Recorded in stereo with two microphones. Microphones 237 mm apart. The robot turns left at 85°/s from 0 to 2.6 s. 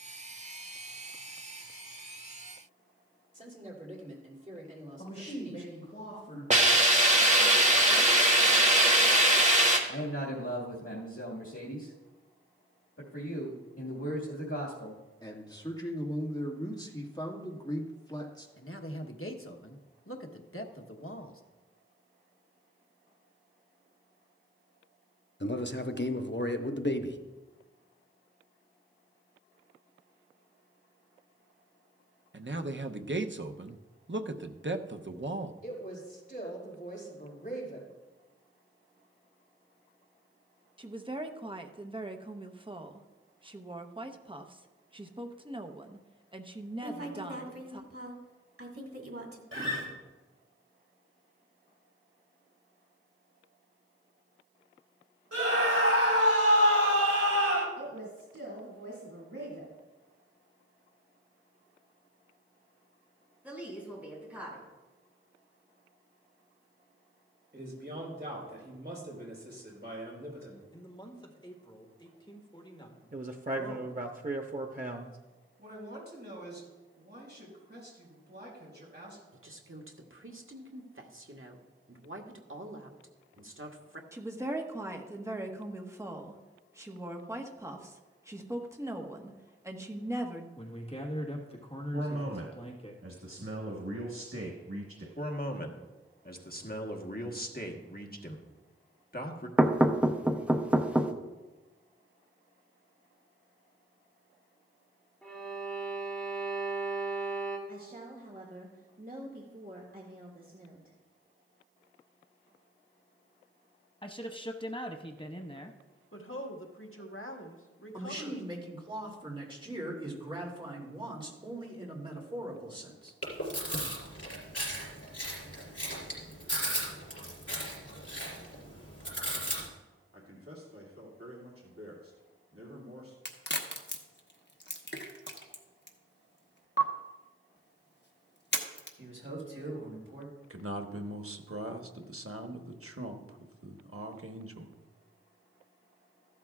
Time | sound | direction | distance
3.3 | a man speaking | 30° right (ahead or behind) | 3 m
5.0 | a man speaking | 25° left (ahead or behind) | 4.5 m
6.5 | a hiss | 30° right (ahead or behind) | 1.4 m
9.9 | a man speaking | 75° left (ahead or behind) | 1.8 m
15.2 | a man speaking | 15° left (ahead or behind) | 1.8 m
18.6 | a man speaking | 60° left (ahead or behind) | 1.1 m
25.4 | a man speaking | 50° left (ahead or behind) | 0.8 m
32.3 | a man speaking | 50° right (ahead or behind) | 0.7 m
35.6 | a woman speaking | 35° left (ahead or behind) | 4.5 m
40.8 | a woman speaking | 20° right (ahead or behind) | 0.9 m
46.8 | a woman speaking | 70° right (ahead or behind) | 2 m
49.5 | a guitar | 60° right (ahead or behind) | 3 m
55.3 | a scream | 85° right | 4 m
57.8 | a woman speaking | 75° right (ahead or behind) | 2.5 m
63.4 | a woman speaking | 5° right (ahead or behind) | 6 m
67.5 | a man speaking | 45° right (ahead or behind) | 4.5 m
70.7 | a man speaking | 20° left (ahead or behind) | 1.6 m
73.1 | a man speaking | 35° right (ahead or behind) | 0.7 m
75.6 | a man speaking | 45° right (ahead or behind) | 5 m
79.3 | a woman speaking | 60° right (ahead or behind) | 1.4 m
84.1 | a woman speaking | 10° right (ahead or behind) | 1.3 m
90.5 | a man speaking | 25° left (ahead or behind) | 1.5 m
91.9 | a man speaking | 65° right (ahead or behind) | 1.3 m
95.2 | a man speaking | 40° left (ahead or behind) | 1.3 m
99.6 | knocking | 5° right (ahead or behind) | 0.7 m
105.2 | a violin | 5° left (ahead or behind) | 2.5 m
107.7 | a woman speaking | 35° right (ahead or behind) | 1.5 m
114.0 | a man speaking | 20° left (ahead or behind) | 0.6 m
116.1 | a woman speaking | 60° left (ahead or behind) | 1.7 m
117.9 | a man speaking | 20° right (ahead or behind) | 2.5 m
123.2 | chewing | 85° left | 3.5 m
130.1 | a man speaking | 65° right (ahead or behind) | 2.5 m
133.2 | a crack | 45° left (ahead or behind) | 1.1 m
139.0 | a man speaking | 55° right (ahead or behind) | 5 m
140.5 | a man speaking | 65° right (ahead or behind) | 1.1 m